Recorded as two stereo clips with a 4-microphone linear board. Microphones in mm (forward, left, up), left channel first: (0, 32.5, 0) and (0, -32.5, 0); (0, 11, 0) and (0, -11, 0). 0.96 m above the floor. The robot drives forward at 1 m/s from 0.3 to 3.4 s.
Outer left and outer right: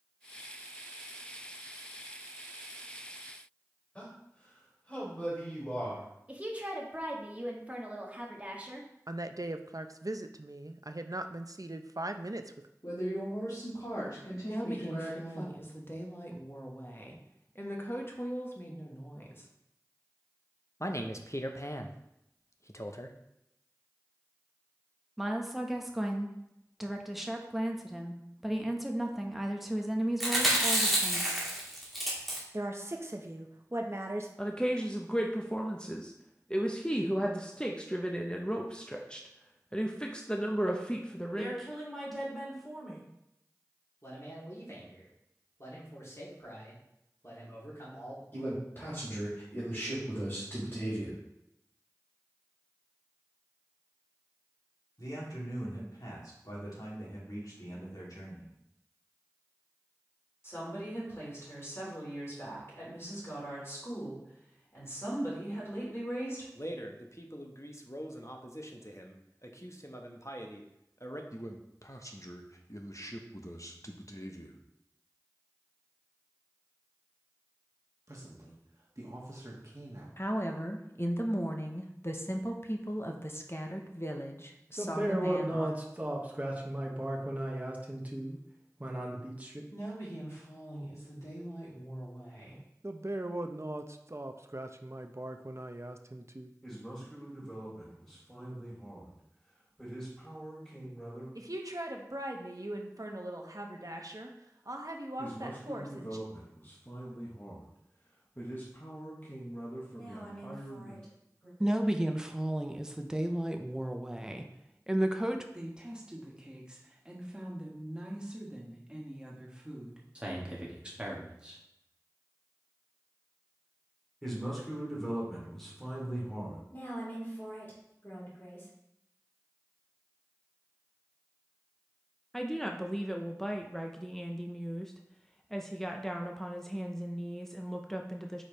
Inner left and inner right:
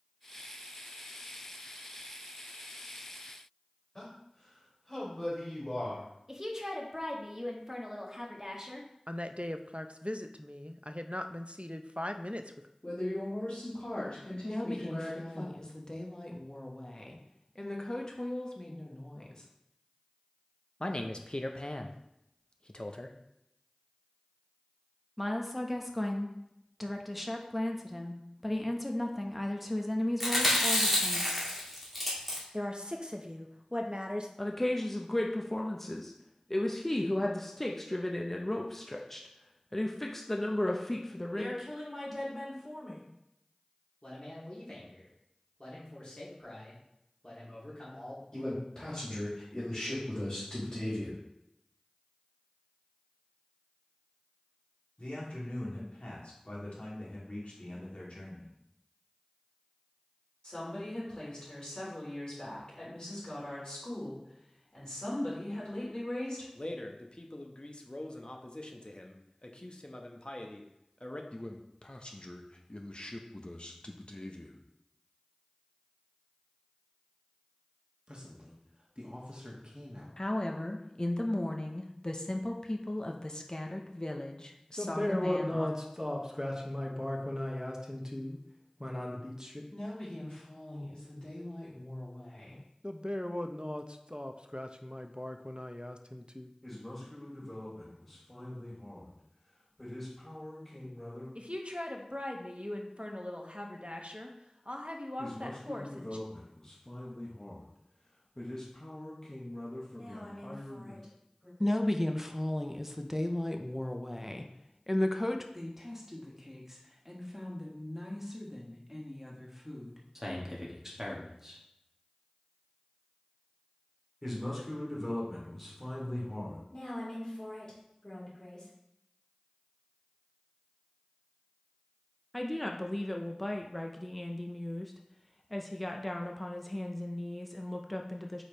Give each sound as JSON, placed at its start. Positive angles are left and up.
{"t": 4.0, "sound": "a man speaking", "side_deg": 20, "distance_m": 4.0}
{"t": 6.3, "sound": "a woman speaking", "side_deg": -20, "distance_m": 1.4}
{"t": 9.1, "sound": "a woman speaking", "side_deg": -65, "distance_m": 0.5}
{"t": 12.8, "sound": "a woman speaking", "side_deg": 75, "distance_m": 2.0}
{"t": 14.4, "sound": "a woman speaking", "side_deg": 35, "distance_m": 1.2}
{"t": 20.8, "sound": "a man speaking", "side_deg": 50, "distance_m": 0.7}
{"t": 25.2, "sound": "a woman speaking", "side_deg": -5, "distance_m": 1.0}
{"t": 30.2, "sound": "chewing", "side_deg": 0, "distance_m": 1.9}
{"t": 32.5, "sound": "a woman speaking", "side_deg": -45, "distance_m": 1.0}
{"t": 34.4, "sound": "a woman speaking", "side_deg": 15, "distance_m": 0.7}
{"t": 41.4, "sound": "a woman speaking", "side_deg": 5, "distance_m": 2.5}
{"t": 44.0, "sound": "a man speaking", "side_deg": 50, "distance_m": 2.5}
{"t": 48.3, "sound": "a man speaking", "side_deg": 30, "distance_m": 3.5}
{"t": 55.0, "sound": "a man speaking", "side_deg": 70, "distance_m": 2.5}
{"t": 60.4, "sound": "a woman speaking", "side_deg": 45, "distance_m": 4.0}
{"t": 66.5, "sound": "a man speaking", "side_deg": 50, "distance_m": 0.9}
{"t": 71.3, "sound": "a man speaking", "side_deg": 55, "distance_m": 1.0}
{"t": 78.1, "sound": "a man speaking", "side_deg": -55, "distance_m": 1.4}
{"t": 80.2, "sound": "a woman speaking", "side_deg": 40, "distance_m": 0.8}
{"t": 84.8, "sound": "a man speaking", "side_deg": -25, "distance_m": 1.3}
{"t": 89.7, "sound": "a woman speaking", "side_deg": 55, "distance_m": 2.5}
{"t": 92.8, "sound": "a man speaking", "side_deg": -45, "distance_m": 0.6}
{"t": 96.6, "sound": "a man speaking", "side_deg": 10, "distance_m": 3.5}
{"t": 101.3, "sound": "a woman speaking", "side_deg": -65, "distance_m": 1.0}
{"t": 105.2, "sound": "a man speaking", "side_deg": 30, "distance_m": 1.3}
{"t": 109.9, "sound": "a woman speaking", "side_deg": 20, "distance_m": 4.5}
{"t": 111.6, "sound": "a woman speaking", "side_deg": -10, "distance_m": 0.6}
{"t": 115.5, "sound": "a woman speaking", "side_deg": -15, "distance_m": 1.6}
{"t": 120.2, "sound": "a man speaking", "side_deg": -15, "distance_m": 1.6}
{"t": 124.2, "sound": "a man speaking", "side_deg": 5, "distance_m": 2.5}
{"t": 126.7, "sound": "a woman speaking", "side_deg": 35, "distance_m": 3.5}
{"t": 132.3, "sound": "a woman speaking", "side_deg": 5, "distance_m": 0.5}